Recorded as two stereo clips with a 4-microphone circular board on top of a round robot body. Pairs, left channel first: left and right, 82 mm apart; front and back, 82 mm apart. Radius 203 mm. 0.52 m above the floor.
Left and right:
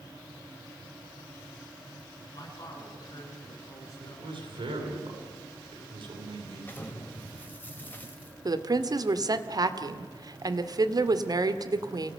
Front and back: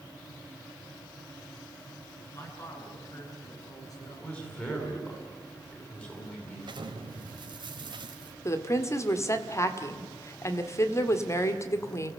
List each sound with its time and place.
2.3 s a man speaking: 50° left, 8 m; by 5.0 s 45° left, 9 m
4.0 s a man speaking: 70° right, 9.5 m
6.6 s an explosion: 160° left, 3 m
8.4 s a woman speaking: 50° right, 2 m